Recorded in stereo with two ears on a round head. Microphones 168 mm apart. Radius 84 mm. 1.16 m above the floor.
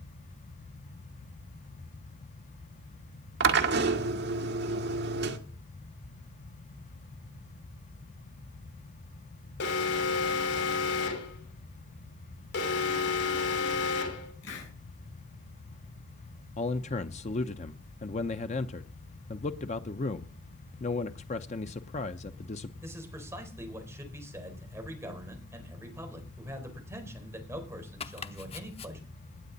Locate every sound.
3.4 s a drill: 60° right (ahead or behind), 1.7 m
9.6 s an alarm: 65° left (ahead or behind), 3 m
14.4 s a hiss: 65° left (ahead or behind), 8 m
16.6 s a man speaking: 35° left (ahead or behind), 0.7 m
22.8 s a man speaking: 15° right (ahead or behind), 4 m
28.0 s chopping: 30° left (ahead or behind), 0.8 m